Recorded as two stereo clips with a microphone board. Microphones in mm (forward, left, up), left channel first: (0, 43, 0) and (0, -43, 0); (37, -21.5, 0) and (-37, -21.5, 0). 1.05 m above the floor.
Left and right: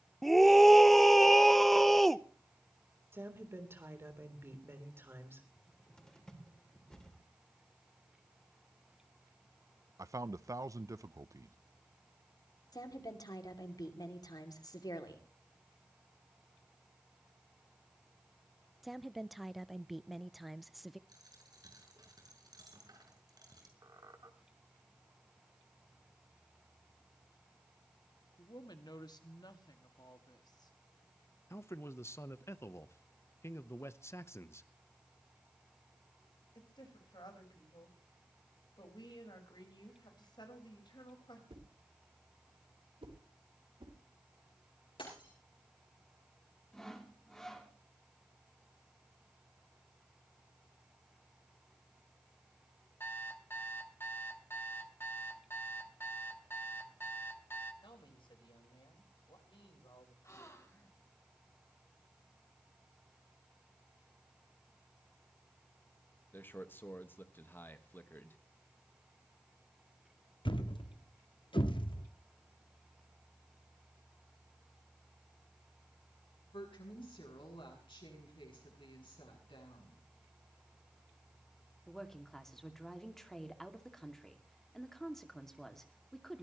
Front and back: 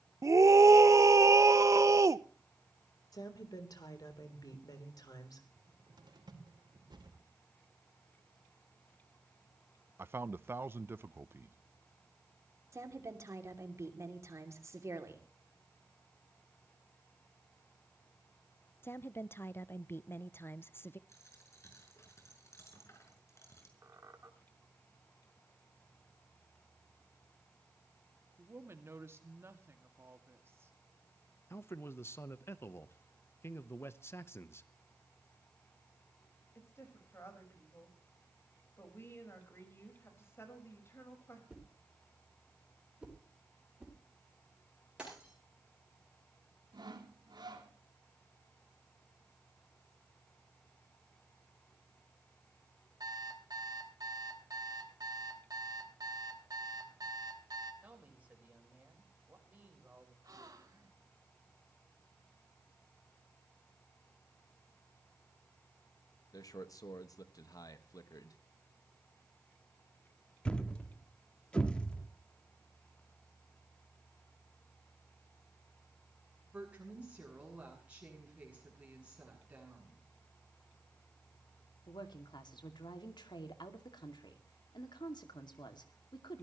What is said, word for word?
Sam had been tied up and beat many times. I found a thousand difficulty. Sam had been tied up and beat many times severely. Sam had been tied up and beat many times severely. The woman noticed nothing of all this. Alfred was the son of Ethelwulf, king of the West Saxons. It's different for other people, but we in our great youth have to settle the eternal question. Tell me, said the young man, what need all the Their short swords, lifted high, flickered. Bertram and Cyril laughed shamefacedly and sat down. The working classes were driving trade out of the country, and the consequence was we couldn't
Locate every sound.
0.2 s a scream: 175° left, 0.5 m
3.1 s a woman speaking: 30° right, 3.5 m
5.6 s a cupboard door: 170° left, 3.5 m
10.0 s a man speaking: 130° right, 0.6 m
12.7 s a woman speaking: 130° left, 3 m
18.8 s a woman speaking: 5° right, 0.5 m
21.1 s a dropped coin: 50° right, 5 m
23.8 s a squeak: 135° right, 2.5 m
28.4 s a woman speaking: 125° left, 2 m
31.5 s a man speaking: 40° left, 0.9 m
36.5 s a woman speaking: 55° left, 5 m
41.5 s a whoosh: 105° right, 4 m
45.0 s breaking glass: 105° left, 10 m
46.7 s sawing: 175° left, 3 m
53.0 s an alarm clock: 155° left, 2.5 m
57.8 s a man speaking: 110° left, 5 m
60.2 s a gasp: 145° left, 3 m
66.3 s a man speaking: 25° left, 1.5 m
70.5 s a thud: 75° left, 1.0 m
76.5 s a woman speaking: 110° left, 8.5 m
81.9 s a woman speaking: 5° left, 2.5 m